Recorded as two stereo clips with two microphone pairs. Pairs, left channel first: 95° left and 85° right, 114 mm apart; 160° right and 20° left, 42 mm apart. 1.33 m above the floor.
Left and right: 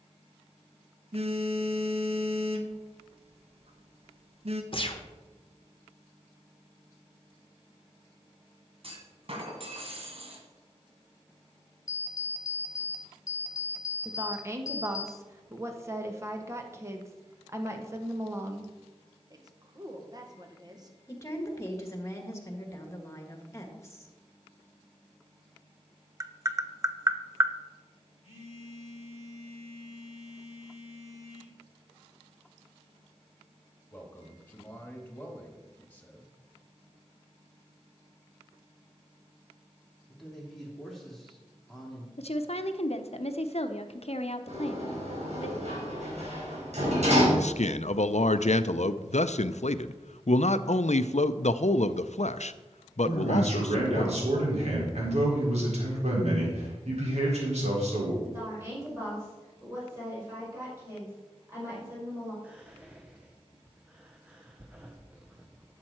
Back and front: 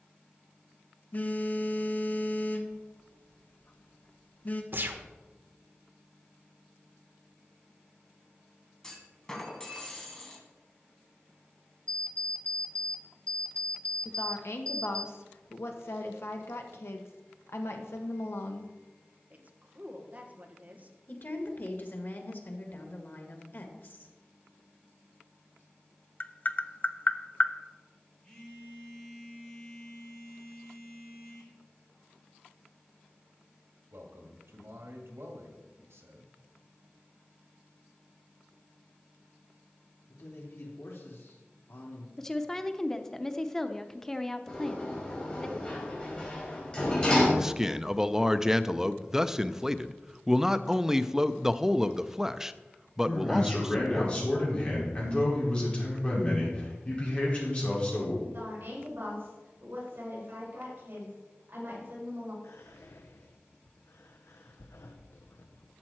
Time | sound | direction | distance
1.1 | a phone buzzing | 115° right | 0.9 m
4.7 | a gunshot | 55° left | 1.0 m
8.8 | a clunk | 90° right | 1.9 m
11.9 | an alarm clock | 145° left | 0.8 m
14.1 | a woman speaking | 150° right | 1.3 m
19.3 | a woman speaking | 30° right | 1.4 m
21.1 | a woman speaking | 160° left | 1.9 m
26.2 | tapping | 140° right | 0.5 m
28.2 | a phone buzzing | 85° right | 5.5 m
33.9 | a man speaking | 20° left | 2 m
40.1 | a man speaking | 175° right | 3 m
42.2 | a woman speaking | 120° left | 0.8 m
44.5 | a sliding door | 95° right | 4.5 m
47.4 | a man speaking | 100° left | 0.5 m
53.0 | a man speaking | 100° right | 4.5 m
58.2 | a woman speaking | 15° right | 5 m
62.4 | whispering | 160° right | 0.7 m